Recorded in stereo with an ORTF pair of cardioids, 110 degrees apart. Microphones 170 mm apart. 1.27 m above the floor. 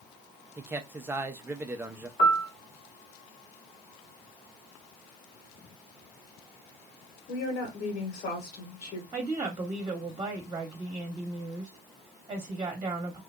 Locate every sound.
0.6 s a man speaking: 10° right, 0.7 m
2.2 s a piano: 45° left, 1.0 m
7.3 s a woman speaking: 70° left, 1.7 m
9.1 s a woman speaking: 25° right, 1.2 m